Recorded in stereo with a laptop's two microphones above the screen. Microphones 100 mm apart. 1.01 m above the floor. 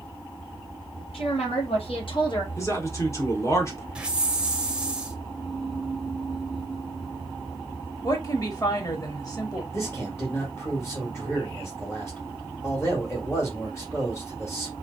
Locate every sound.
1.1 s a woman speaking: 75° left (ahead or behind), 2 m; by 2.5 s 40° left (ahead or behind), 1.3 m
2.6 s a man speaking: 30° left (ahead or behind), 1.1 m
4.0 s a hiss: 10° right (ahead or behind), 0.8 m
8.0 s a woman speaking: 40° left (ahead or behind), 2 m
9.7 s a man speaking: 30° left (ahead or behind), 1.6 m